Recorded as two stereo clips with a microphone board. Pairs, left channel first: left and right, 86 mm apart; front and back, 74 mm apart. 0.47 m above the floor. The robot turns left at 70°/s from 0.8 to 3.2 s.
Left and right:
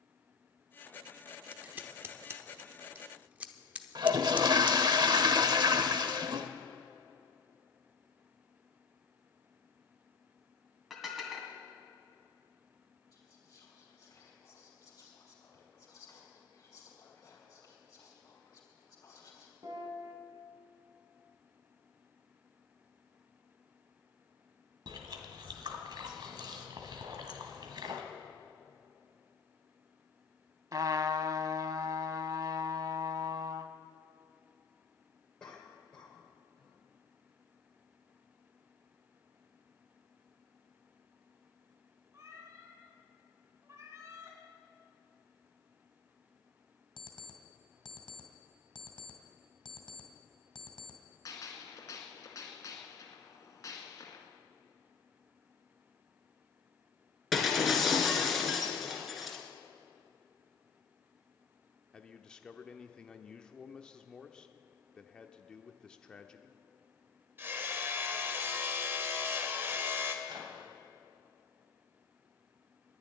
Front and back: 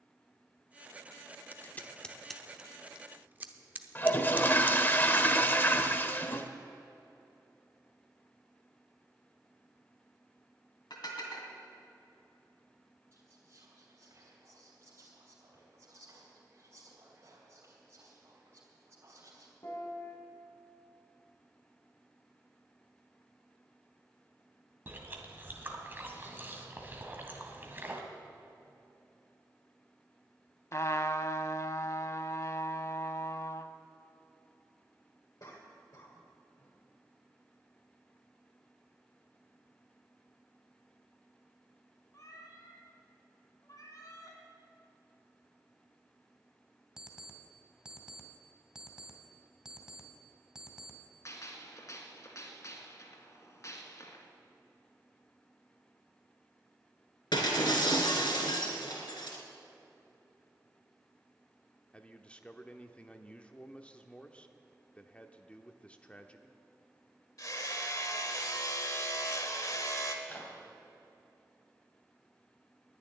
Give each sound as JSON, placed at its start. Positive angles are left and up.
{"t": 1.5, "sound": "scissors", "azimuth_deg": -25, "distance_m": 0.8}
{"t": 4.0, "sound": "a toilet flushing", "azimuth_deg": -60, "distance_m": 0.8}
{"t": 10.9, "sound": "dishes clattering", "azimuth_deg": 0, "distance_m": 2.0}
{"t": 13.1, "sound": "whispering", "azimuth_deg": 140, "distance_m": 3.0}
{"t": 19.6, "sound": "a piano", "azimuth_deg": -50, "distance_m": 2.5}
{"t": 24.9, "sound": "chewing", "azimuth_deg": -120, "distance_m": 1.6}
{"t": 30.7, "sound": "a trumpet", "azimuth_deg": -50, "distance_m": 0.7}
{"t": 35.4, "sound": "a cough", "azimuth_deg": 10, "distance_m": 1.9}
{"t": 42.1, "sound": "a cat meowing", "azimuth_deg": -40, "distance_m": 2.5}
{"t": 47.0, "sound": "an alarm clock", "azimuth_deg": 100, "distance_m": 2.0}
{"t": 51.2, "sound": "a gunshot", "azimuth_deg": 40, "distance_m": 1.8}
{"t": 57.3, "sound": "breaking glass", "azimuth_deg": 0, "distance_m": 2.0}
{"t": 61.9, "sound": "a man speaking", "azimuth_deg": 30, "distance_m": 0.8}
{"t": 67.4, "sound": "hammering", "azimuth_deg": -30, "distance_m": 1.3}
{"t": 70.2, "sound": "a microwave", "azimuth_deg": -65, "distance_m": 2.5}